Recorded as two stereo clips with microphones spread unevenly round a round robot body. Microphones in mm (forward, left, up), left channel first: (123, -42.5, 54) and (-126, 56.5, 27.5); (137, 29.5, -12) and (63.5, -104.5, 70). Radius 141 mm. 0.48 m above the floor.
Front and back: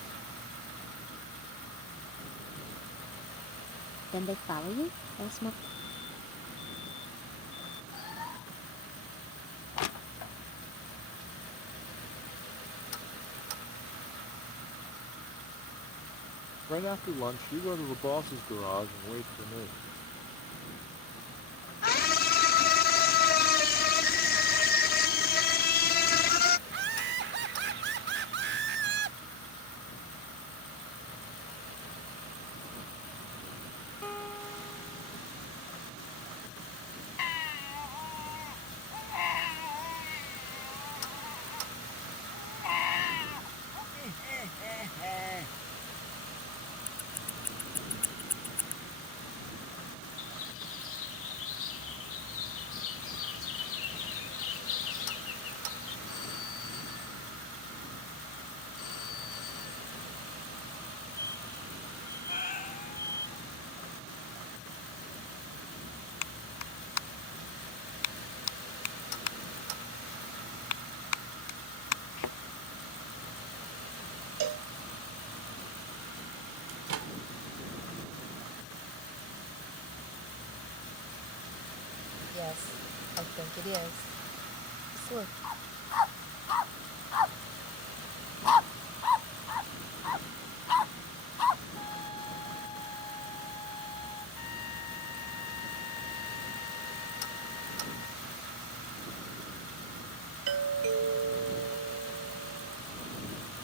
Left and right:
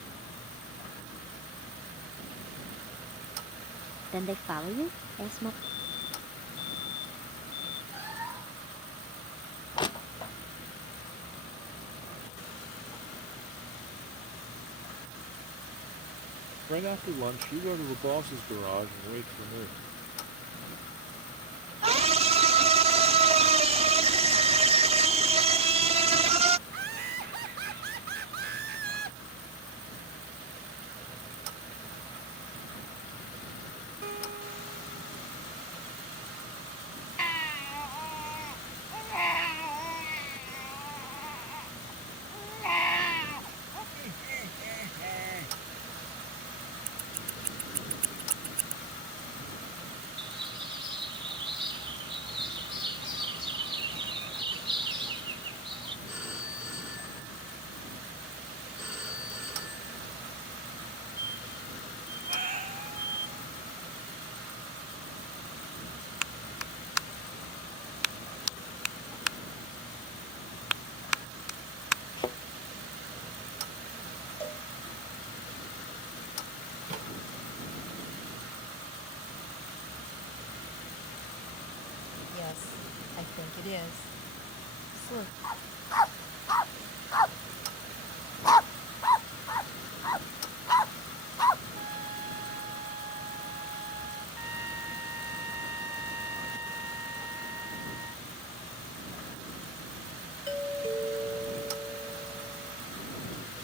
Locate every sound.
4.1 s a woman speaking: 45° left
5.6 s a fire alarm: 40° right
7.9 s a cat meowing: 45° right
9.8 s crushing: 10° left
16.7 s a man speaking: 90° right
21.8 s a scream: 45° right
26.7 s laughter: 170° right
34.0 s a guitar: 105° right
37.2 s a baby crying: 15° right
44.0 s laughter: 105° right
46.9 s scissors: 105° right
50.2 s a bird: 65° right
56.1 s a phone ringing: 40° right
60.8 s a fire alarm: 100° right
62.3 s a cat meowing: 85° right
66.2 s a clap: 20° right
72.2 s a thud: 15° right
74.4 s a cowbell: 150° left
76.7 s a microwave: 170° left
82.3 s a woman speaking: 85° left
85.4 s a dog barking: 10° right
91.8 s a trumpet: 95° right
94.4 s a trumpet: 45° right
100.5 s a doorbell: 155° left